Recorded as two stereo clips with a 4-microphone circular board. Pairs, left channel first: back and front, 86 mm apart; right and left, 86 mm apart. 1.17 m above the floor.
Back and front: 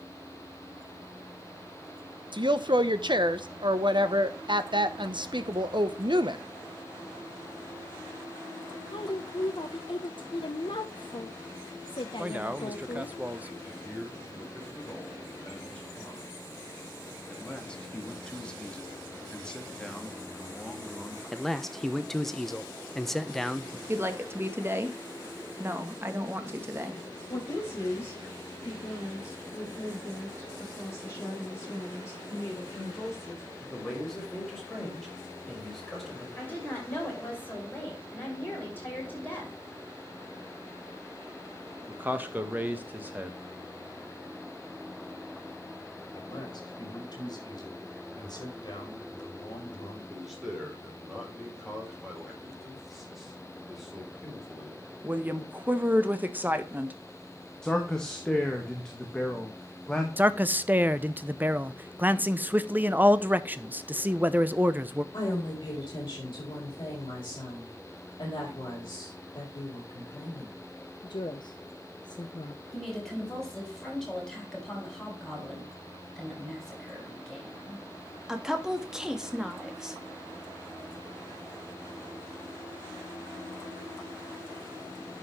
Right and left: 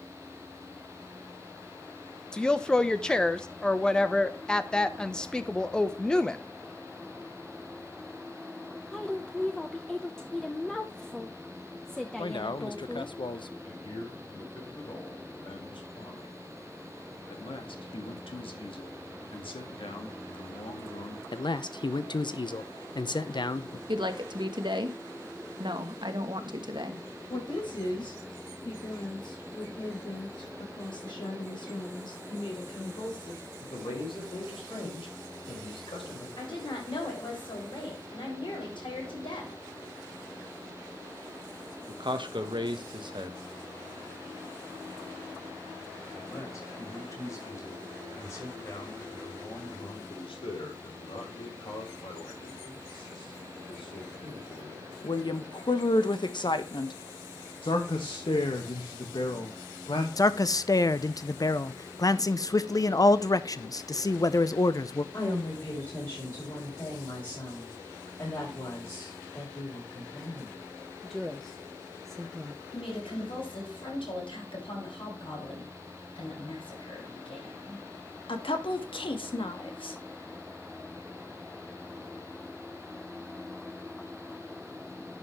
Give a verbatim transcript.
So you'll throw your chairs or whatever at that unspeakable oaf Newman. I don't believe I'll be able to eat a mouthful, said Diana. Why now, Mister Caswell's here with his goal. At last, he went to his easel and sat down. You'd like it to be today? No, I don't want to today. What this is, he goes with her dirt across the shardless rooms, near the convulsive. The rays of Mister Strange and his customer. I did not know it was so late, and I'm nearly tired to death. Lukashka raised his head. At last, he went to his easel and sat down in the long room. Who's there? Not be caused by what William quivered with excitement. Zarka stared into the barrel. Glan- Zarka stared into the barrel, glancing swiftly in all directions to see whether his orders were... I only paid attention to one thing, my son, and that was that we were companion. Juris, simple. He made a convulsive frontal attack upon the hobgoblin, and a massacre began. A couple of case knives.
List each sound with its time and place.
2.3 s a woman speaking: 10° right, 0.8 m
8.9 s a woman speaking: 175° right, 0.8 m
12.2 s a man speaking: 70° right, 0.7 m
13.6 s a man speaking: 110° right, 5 m
17.3 s a man speaking: 100° right, 1.8 m
21.3 s a man speaking: 95° right, 0.8 m
23.9 s a woman speaking: 60° left, 1.3 m
27.3 s a woman speaking: 120° right, 5.5 m
32.3 s a woman speaking: 125° right, 4 m
33.6 s a man speaking: 95° right, 5.5 m
36.4 s a woman speaking: 115° right, 6 m
41.9 s a man speaking: 70° left, 1.4 m
46.1 s a man speaking: 140° right, 5 m
50.1 s a man speaking: 90° right, 4 m
55.0 s a woman speaking: 70° right, 1.1 m
57.6 s a man speaking: 100° right, 1.5 m
60.2 s a man speaking: 65° right, 0.6 m
65.1 s a woman speaking: 135° right, 4 m
71.0 s a woman speaking: straight behind, 0.8 m
72.7 s a woman speaking: 100° right, 7 m
78.3 s a woman speaking: 85° right, 1.5 m